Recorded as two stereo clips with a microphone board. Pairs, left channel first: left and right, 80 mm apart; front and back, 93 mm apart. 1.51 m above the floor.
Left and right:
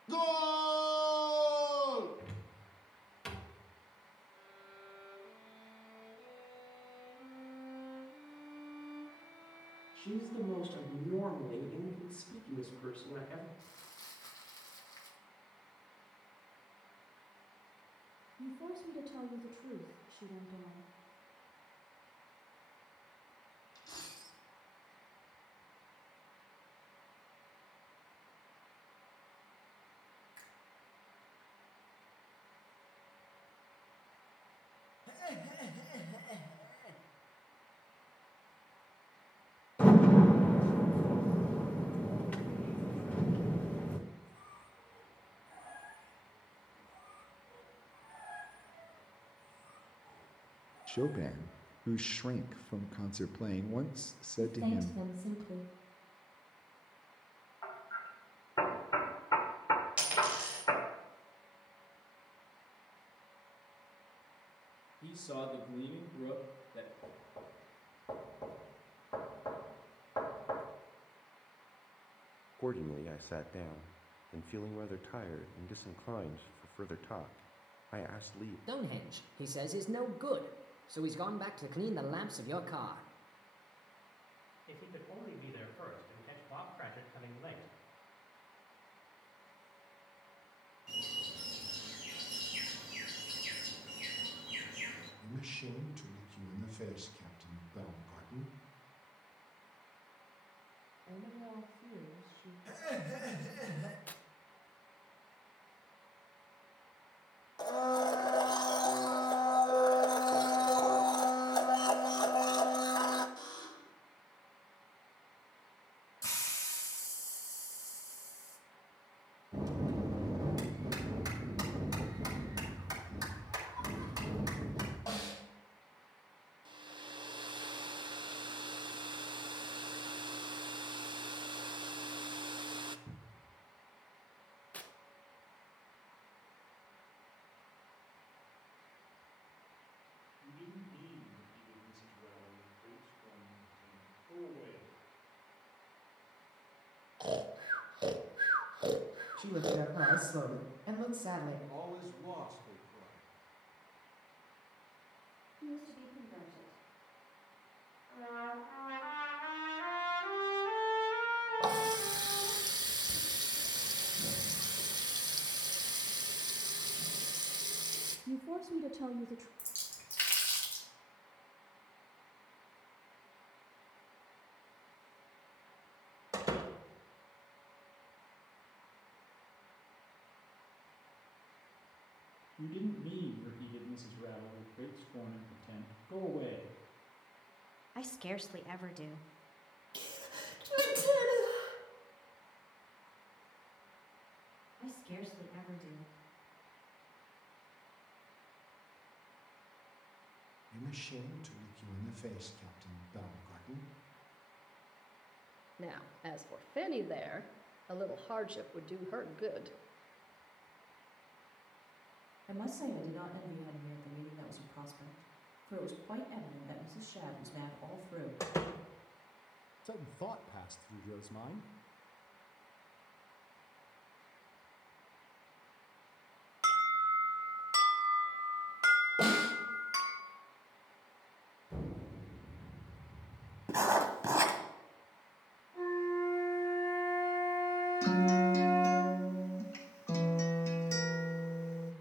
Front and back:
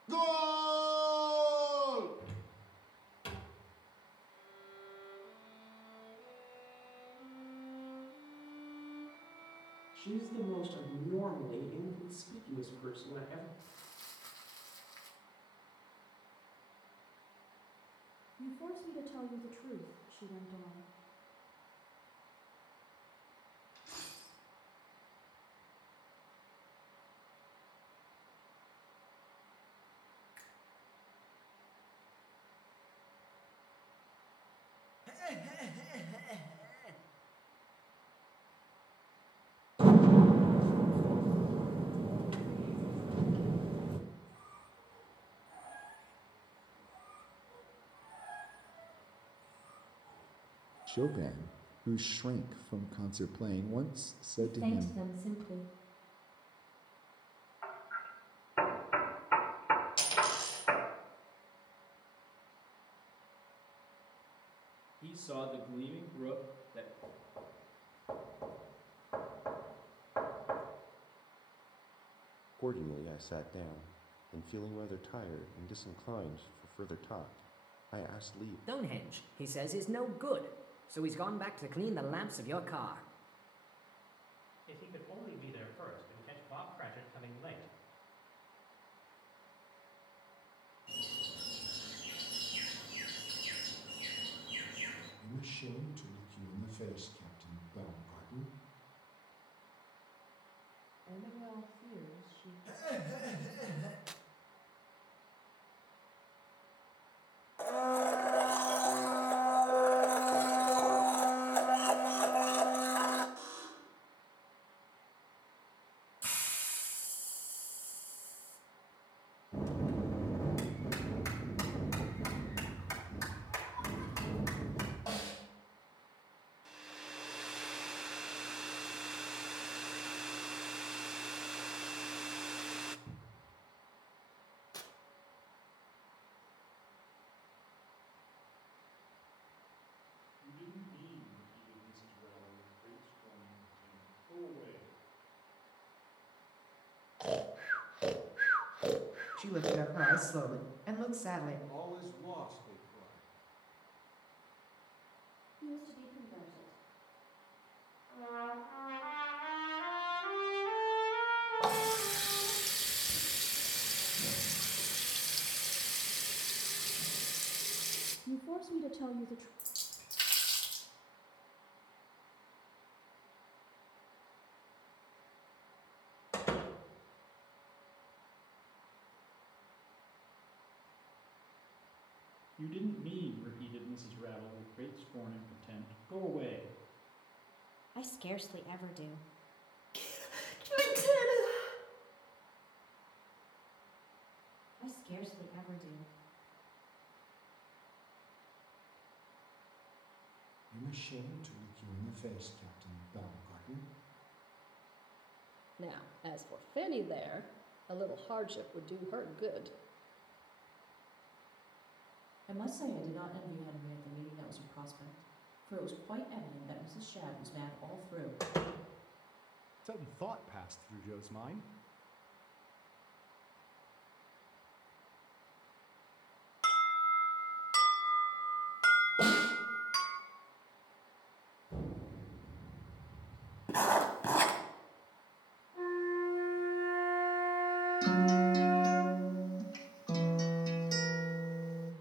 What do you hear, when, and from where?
0.1 s a shout: 125° left, 1.6 m
2.2 s a cupboard door: 5° left, 1.8 m
4.3 s a violin: 5° right, 5.5 m
9.9 s a woman speaking: 15° left, 4 m
13.6 s crumpling: 50° left, 1.8 m
18.4 s a woman speaking: 65° right, 1.2 m
23.8 s a dropped coin: 55° left, 3.5 m
30.4 s a finger snap: 110° right, 1.9 m
35.1 s laughter: 95° left, 1.5 m
39.8 s a door slam: 160° left, 1.4 m
44.2 s a squeak: 20° left, 5 m
50.9 s a man speaking: 165° left, 0.6 m
54.4 s a woman speaking: 120° right, 1.6 m
57.6 s hammering: 60° left, 2 m
60.0 s a dropped coin: 15° right, 4 m
65.0 s a man speaking: 105° left, 1.8 m
67.0 s knocking: 55° left, 2.5 m
72.6 s a man speaking: 25° left, 0.6 m
78.7 s a man speaking: 115° right, 0.9 m
84.7 s a man speaking: 40° left, 3 m
90.9 s a bird: 5° right, 6 m
95.2 s a man speaking: 5° right, 1.9 m
101.1 s a woman speaking: 125° right, 1.2 m
102.7 s laughter: straight ahead, 3 m
104.1 s tearing paper: 105° left, 0.5 m
107.6 s a blender: 65° left, 0.8 m
113.4 s a buzzer: 120° left, 1.4 m
116.2 s a hiss: 60° left, 1.3 m
119.5 s a bell: 55° right, 2.5 m
125.1 s a snare drum: 45° left, 4 m
126.7 s a hair dryer: 95° right, 0.6 m
133.1 s a cupboard door: 120° right, 0.5 m
134.7 s tearing paper: 25° left, 0.8 m
140.4 s a man speaking: straight ahead, 4.5 m
147.2 s snoring: 100° right, 0.6 m
149.4 s a man speaking: 100° right, 1.8 m
151.7 s a man speaking: 45° right, 2 m
155.6 s a woman speaking: 15° right, 3 m
158.1 s a trumpet: 30° left, 4.5 m
161.6 s a running tap: 85° right, 0.9 m
168.3 s a woman speaking: 40° right, 0.6 m
169.6 s a splash: 25° left, 2 m
176.3 s a door slam: 55° right, 1.2 m
182.6 s a man speaking: 100° left, 1.8 m
187.9 s a woman speaking: 10° left, 0.9 m
189.9 s a sneeze: 80° right, 2 m
194.8 s a woman speaking: 15° left, 6 m
200.7 s a man speaking: straight behind, 1.7 m
205.8 s a woman speaking: 165° right, 0.8 m
212.5 s a woman speaking: 140° right, 1.8 m
218.4 s a door slam: 45° left, 0.9 m
219.8 s a man speaking: 100° left, 0.7 m
226.6 s an alarm: 45° right, 2 m
229.2 s a snare drum: straight ahead, 6 m
231.7 s an explosion: 5° right, 4 m
233.7 s writing: 55° right, 1.8 m
235.7 s a flute: 30° left, 5 m
238.0 s a guitar: 35° left, 1.4 m